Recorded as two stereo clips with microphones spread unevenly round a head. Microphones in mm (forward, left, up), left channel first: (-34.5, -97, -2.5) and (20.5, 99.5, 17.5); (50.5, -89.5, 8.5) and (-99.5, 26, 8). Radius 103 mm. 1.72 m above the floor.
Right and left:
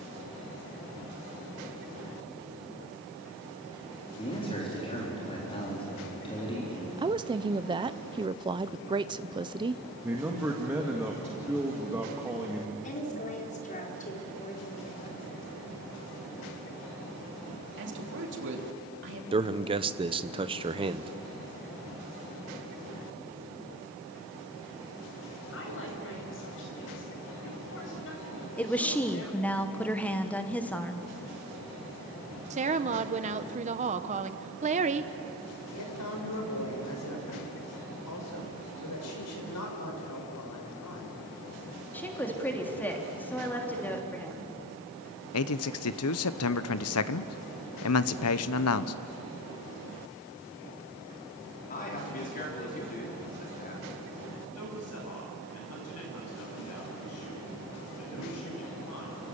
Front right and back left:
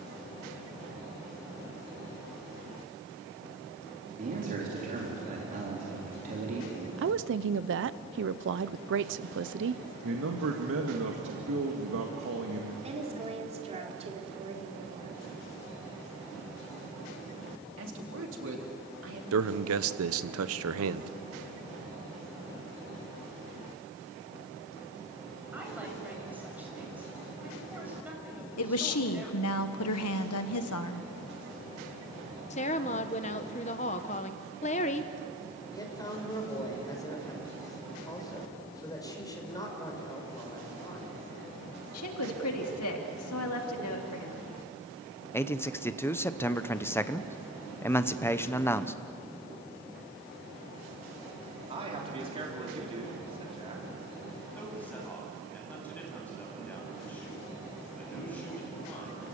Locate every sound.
4.2 s a man speaking: 170° right, 4 m
7.0 s a woman speaking: 135° left, 0.6 m
10.0 s a man speaking: 150° left, 2 m
12.8 s a woman speaking: 160° right, 4 m
17.8 s a man speaking: 105° left, 3.5 m
19.3 s a man speaking: 140° left, 1.0 m
25.5 s a woman speaking: 135° right, 7.5 m
28.6 s a woman speaking: 20° right, 1.4 m
32.5 s a woman speaking: 20° left, 1.1 m
35.7 s a man speaking: 110° right, 5.5 m
41.9 s a woman speaking: 20° right, 3 m
45.3 s a man speaking: 115° right, 0.8 m
51.7 s a man speaking: 155° right, 4 m
54.5 s a man speaking: 120° right, 10 m